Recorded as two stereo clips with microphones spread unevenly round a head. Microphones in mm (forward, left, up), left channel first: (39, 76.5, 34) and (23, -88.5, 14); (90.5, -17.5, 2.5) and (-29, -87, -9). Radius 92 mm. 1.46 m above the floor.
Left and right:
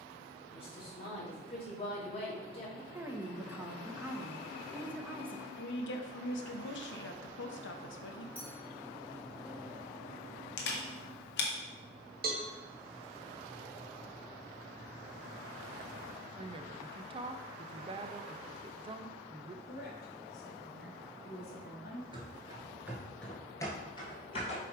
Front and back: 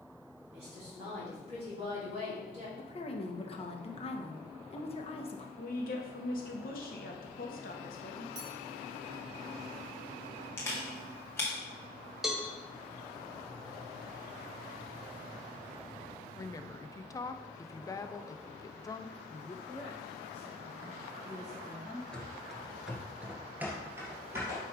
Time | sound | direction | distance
0.5 | a woman speaking | 150° left | 2.5 m
2.8 | a woman speaking | 15° right | 1.1 m
5.6 | a woman speaking | 75° left | 0.9 m
8.3 | a clink | 165° left | 1.3 m
10.6 | a camera shutter | 105° left | 1.0 m
12.2 | a cowbell | 65° right | 1.1 m
16.4 | a woman speaking | 40° right | 0.6 m
19.6 | a woman speaking | 125° left | 2 m
22.1 | running footsteps | 45° right | 1.7 m